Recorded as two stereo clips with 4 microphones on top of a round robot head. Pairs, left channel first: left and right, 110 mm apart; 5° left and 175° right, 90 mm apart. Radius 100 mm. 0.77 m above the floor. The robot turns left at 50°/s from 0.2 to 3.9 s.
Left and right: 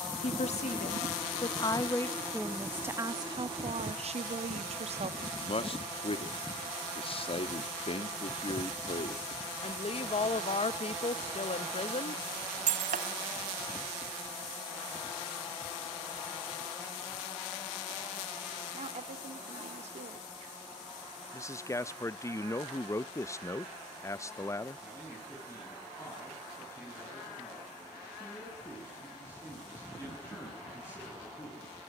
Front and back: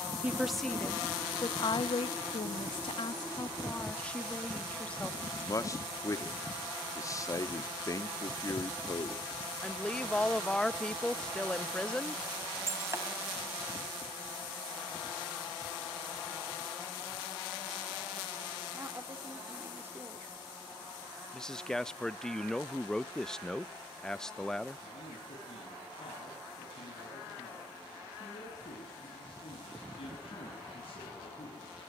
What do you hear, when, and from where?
0.2 s a woman speaking: 110° left, 1.1 m; by 5.1 s 75° right, 1.1 m
5.2 s a man speaking: 55° left, 1.6 m
9.6 s a woman speaking: 85° left, 0.8 m
12.7 s breaking glass: 105° right, 2.5 m
18.7 s a woman speaking: 105° right, 2.5 m
21.3 s a man speaking: 80° left, 0.5 m
24.8 s a man speaking: 20° left, 9.5 m